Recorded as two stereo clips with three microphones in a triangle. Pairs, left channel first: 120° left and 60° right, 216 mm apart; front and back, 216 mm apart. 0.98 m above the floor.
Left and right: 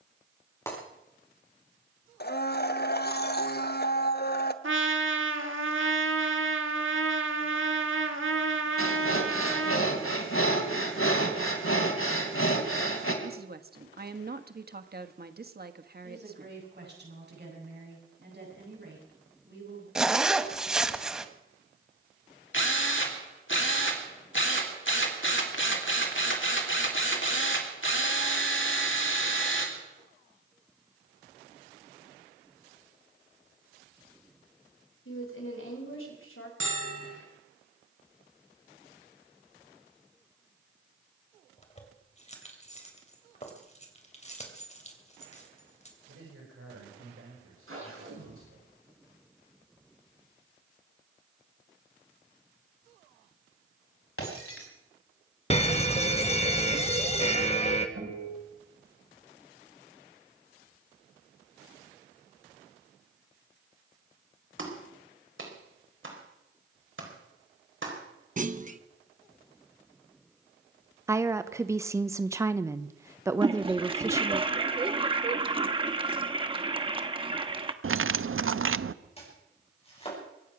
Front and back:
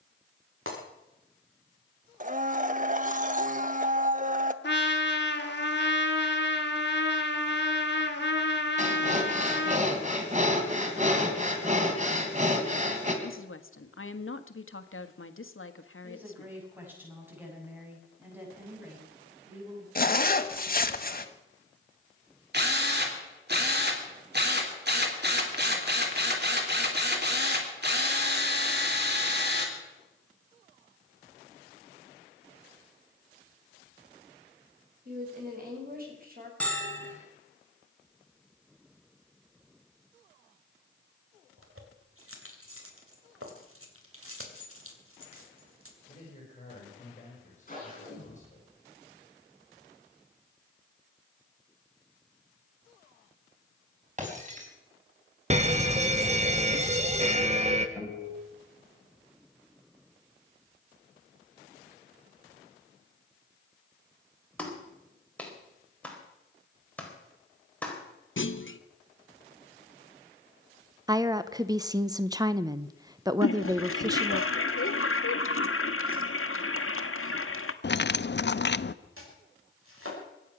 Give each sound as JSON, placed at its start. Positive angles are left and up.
{"t": 0.7, "sound": "breaking glass", "azimuth_deg": -165, "distance_m": 6.0}
{"t": 2.2, "sound": "a blender", "azimuth_deg": 140, "distance_m": 0.8}
{"t": 4.6, "sound": "a trumpet", "azimuth_deg": -35, "distance_m": 1.8}
{"t": 8.8, "sound": "breathing", "azimuth_deg": 125, "distance_m": 2.5}
{"t": 13.2, "sound": "a woman speaking", "azimuth_deg": -15, "distance_m": 1.3}
{"t": 16.0, "sound": "a woman speaking", "azimuth_deg": -100, "distance_m": 7.5}
{"t": 19.9, "sound": "a zipper", "azimuth_deg": 25, "distance_m": 1.1}
{"t": 22.5, "sound": "a drill", "azimuth_deg": 145, "distance_m": 3.0}
{"t": 35.0, "sound": "a woman speaking", "azimuth_deg": 135, "distance_m": 5.5}
{"t": 36.6, "sound": "a bell", "azimuth_deg": -85, "distance_m": 5.0}
{"t": 41.6, "sound": "keys jangling", "azimuth_deg": 180, "distance_m": 3.0}
{"t": 46.1, "sound": "a man speaking", "azimuth_deg": -55, "distance_m": 6.0}
{"t": 47.7, "sound": "a whoosh", "azimuth_deg": -55, "distance_m": 8.5}
{"t": 54.2, "sound": "breaking glass", "azimuth_deg": 125, "distance_m": 4.5}
{"t": 55.5, "sound": "a fire alarm", "azimuth_deg": 155, "distance_m": 1.4}
{"t": 58.0, "sound": "a guitar", "azimuth_deg": -85, "distance_m": 6.0}
{"t": 64.6, "sound": "a clap", "azimuth_deg": -85, "distance_m": 4.0}
{"t": 68.4, "sound": "a clunk", "azimuth_deg": -10, "distance_m": 1.0}
{"t": 71.1, "sound": "a woman speaking", "azimuth_deg": -125, "distance_m": 0.7}
{"t": 73.4, "sound": "a toilet flushing", "azimuth_deg": 5, "distance_m": 1.1}
{"t": 77.8, "sound": "cutlery clinking", "azimuth_deg": -40, "distance_m": 0.5}
{"t": 79.2, "sound": "chopping", "azimuth_deg": 180, "distance_m": 6.0}